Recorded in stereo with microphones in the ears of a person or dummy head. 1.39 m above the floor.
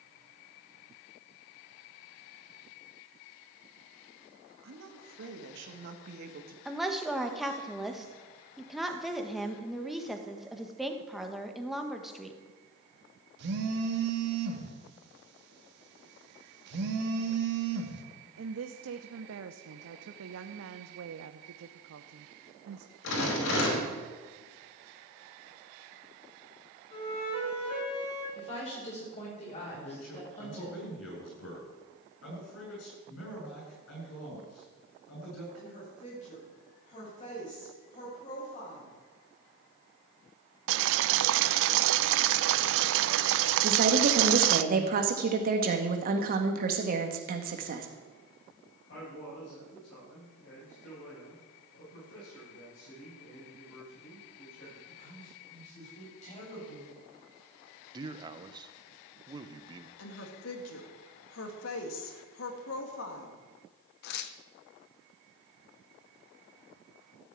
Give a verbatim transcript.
Unless you are a capitalist, you cannot visit him in the recesses of his bank parlor in Lombard Street. In this state of embarrassment, I took a young man's way out of the difficulty. And if I should disappoint the eyes Reach that hunted Pennsylvania's and the frigates Merrimack and Columbus, and the de- and her figure, her face, her profile. Deciding to come this way, they prosecuted their journey with uncommon perseverance and success. I was, at the time, and still am, a professor of that city and university, which had the consequences were terrible. Dear Alice, will you be? And her figure, her face, her profile.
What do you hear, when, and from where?
4.6 s a woman speaking: 80° right, 2.5 m; by 6.5 s 45° right (ahead or behind), 1.7 m
6.7 s a woman speaking: centre (ahead or behind), 1.5 m
13.4 s a phone buzzing: 65° right (ahead or behind), 2 m
18.4 s a woman speaking: 85° right, 0.8 m
23.0 s a rattle: 80° left, 4.5 m
26.9 s a flute: 25° left (ahead or behind), 3 m
28.4 s a woman speaking: 35° left (ahead or behind), 6 m
29.7 s a man speaking: 75° left (ahead or behind), 8 m
35.5 s a woman speaking: 40° left (ahead or behind), 8 m
40.7 s boiling: 75° right (ahead or behind), 0.6 m
43.6 s a woman speaking: 50° right (ahead or behind), 1.8 m
48.9 s a man speaking: 65° left (ahead or behind), 7 m
54.9 s a man speaking: 35° left (ahead or behind), 8 m
57.9 s a man speaking: 25° right (ahead or behind), 0.8 m
60.0 s a woman speaking: 85° left, 2.5 m
64.0 s tearing paper: 60° left (ahead or behind), 0.7 m